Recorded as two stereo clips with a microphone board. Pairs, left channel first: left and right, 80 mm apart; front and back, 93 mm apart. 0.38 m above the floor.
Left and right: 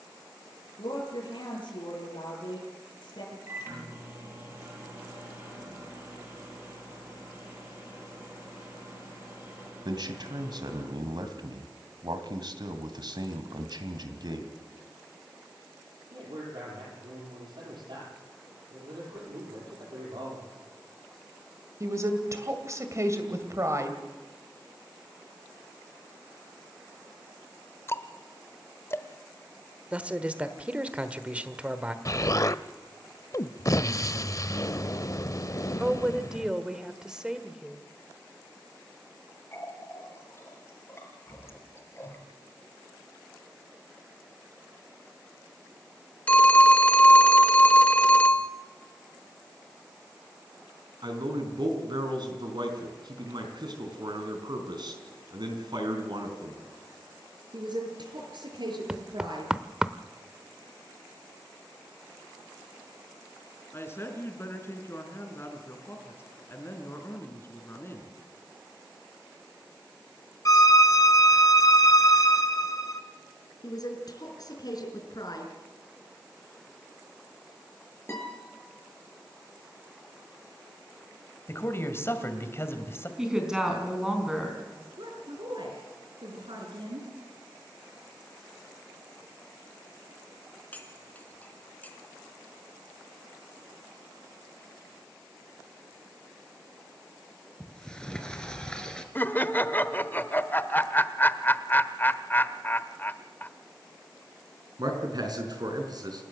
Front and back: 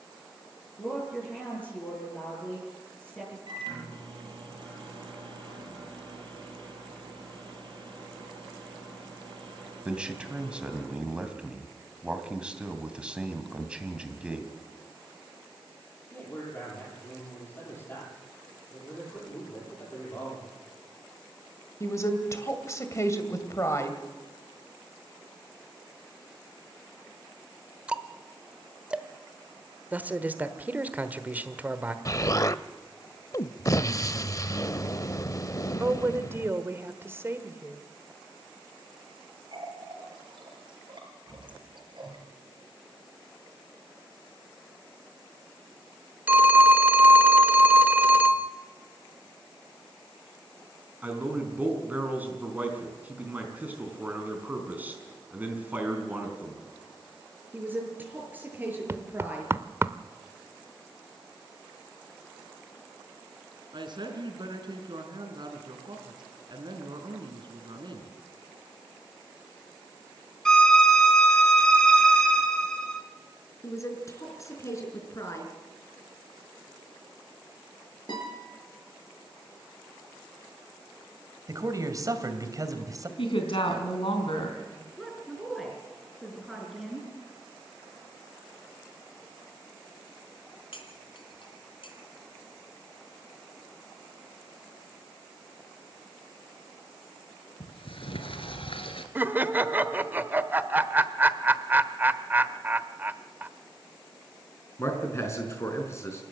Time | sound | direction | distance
0.8 | a woman speaking | 80° left | 8 m
3.5 | a microwave | 150° right | 8 m
9.8 | a man speaking | 100° right | 2.5 m
16.1 | a man speaking | 70° right | 10 m
21.8 | a woman speaking | 50° right | 2.5 m
27.9 | ticking | 110° left | 1.0 m
29.9 | a man speaking | 140° right | 1.2 m
32.0 | an explosion | 50° left | 0.6 m
35.8 | a woman speaking | 160° right | 1.3 m
39.5 | a running tap | 150° left | 4.5 m
46.3 | a phone ringing | 140° left | 0.9 m
51.0 | a man speaking | 110° right | 4.5 m
57.5 | a woman speaking | 110° right | 6 m
58.9 | knocking | 160° right | 0.6 m
63.7 | a woman speaking | 150° left | 3.5 m
70.5 | a violin | 80° left | 1.7 m
73.6 | a woman speaking | 55° left | 4 m
78.1 | a guitar | 35° left | 8.5 m
81.5 | a man speaking | 140° left | 2.5 m
83.2 | a woman speaking | 5° right | 4.5 m
85.0 | a woman speaking | 90° right | 5 m
90.7 | cutlery clinking | 20° left | 2.5 m
97.6 | a sliding door | 10° left | 1.8 m
99.2 | laughter | 135° left | 1.1 m
104.8 | a man speaking | 60° right | 4.5 m